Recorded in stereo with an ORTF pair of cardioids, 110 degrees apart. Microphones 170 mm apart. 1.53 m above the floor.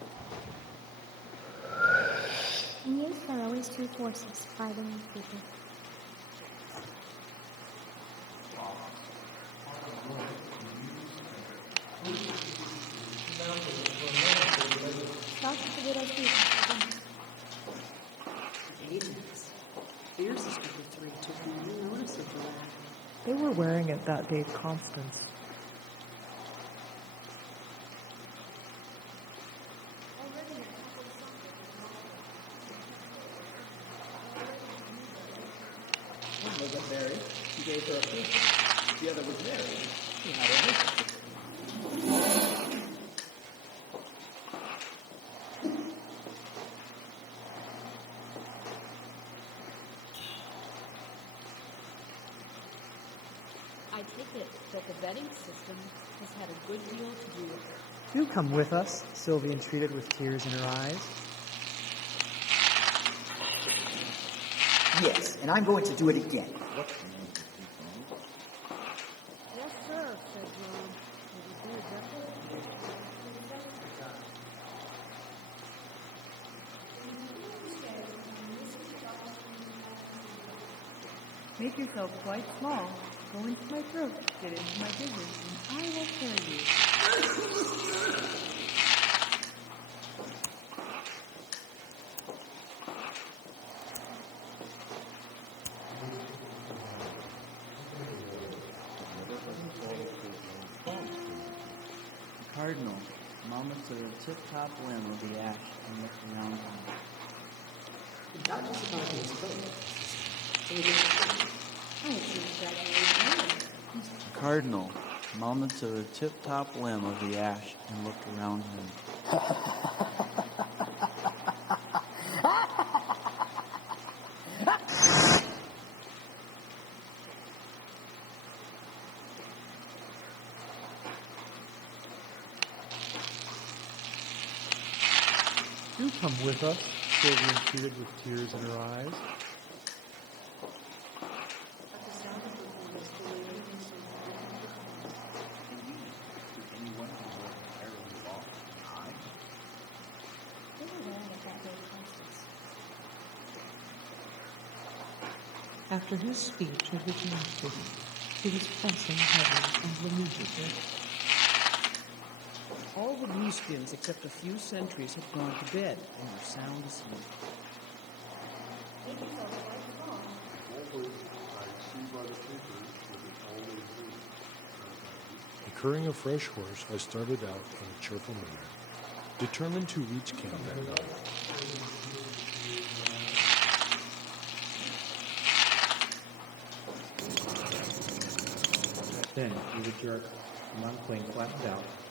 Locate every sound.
0.2 s breathing: 5° left, 7.5 m
2.8 s a woman speaking: 20° right, 1.6 m
6.7 s a microwave: 20° left, 3.5 m
8.3 s a man speaking: 25° left, 8.5 m
13.3 s a man speaking: 35° right, 8.5 m
15.3 s a woman speaking: 30° left, 3.5 m
18.7 s a woman speaking: 70° left, 3.5 m
23.2 s a woman speaking: 10° right, 1.0 m
30.2 s a woman speaking: 70° right, 3.5 m
36.4 s a woman speaking: 45° left, 2.5 m
41.3 s a zipper: 35° right, 3.5 m
45.6 s a whoosh: 25° left, 8.5 m
50.1 s whispering: 40° left, 3.5 m
53.9 s a woman speaking: 35° left, 1.9 m
58.1 s a man speaking: 20° left, 1.0 m
63.2 s a sneeze: 10° right, 6 m
64.9 s a man speaking: 20° left, 1.8 m
66.7 s a man speaking: 35° right, 2.5 m
69.5 s a woman speaking: 30° right, 1.2 m
72.1 s a woman speaking: 10° left, 9.5 m
76.9 s a woman speaking: 55° right, 8.5 m
81.6 s a woman speaking: 10° left, 2.5 m
87.0 s a cough: 70° right, 3.5 m
90.4 s scissors: 15° left, 1.0 m
95.9 s a man speaking: 55° left, 9 m
99.0 s a man speaking: 35° right, 1.8 m
100.9 s a guitar: 35° right, 8.5 m
102.4 s a man speaking: 50° right, 1.6 m
108.3 s a man speaking: straight ahead, 5 m
112.0 s a woman speaking: 25° left, 3 m
114.2 s a man speaking: straight ahead, 1.0 m
119.2 s laughter: 25° left, 1.0 m
124.9 s dripping: 20° left, 1.1 m
136.0 s a man speaking: 25° right, 1.0 m
141.9 s a woman speaking: 50° right, 3.5 m
145.7 s a man speaking: 10° left, 4 m
150.8 s a woman speaking: 40° left, 3 m
155.9 s a woman speaking: 35° right, 2 m
162.9 s a woman speaking: 65° left, 1.1 m
169.0 s a woman speaking: 30° right, 7 m
170.5 s a man speaking: 25° right, 4.5 m
175.7 s a man speaking: straight ahead, 0.7 m
180.3 s a man speaking: 35° left, 8 m
187.2 s writing: 60° right, 0.7 m
189.4 s a man speaking: 50° right, 1.9 m